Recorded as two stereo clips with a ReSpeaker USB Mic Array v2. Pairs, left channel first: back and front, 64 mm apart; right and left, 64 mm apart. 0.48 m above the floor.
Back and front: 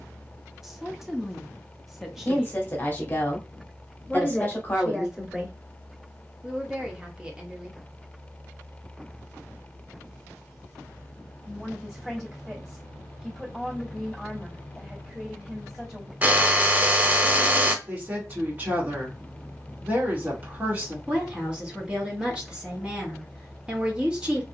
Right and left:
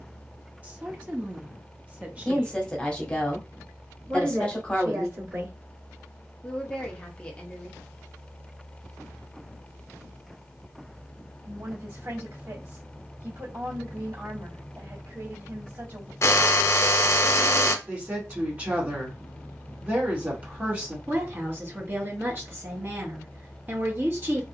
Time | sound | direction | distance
0.6 | a woman speaking | 80° left | 0.7 m
2.2 | a woman speaking | 150° right | 1.1 m
4.1 | a woman speaking | 80° left | 2 m
6.4 | a woman speaking | 50° right | 0.7 m
11.4 | a woman speaking | 80° left | 2.0 m
16.2 | a drill | 60° right | 0.5 m
17.9 | a woman speaking | 40° left | 1.5 m
21.1 | a woman speaking | 65° left | 1.4 m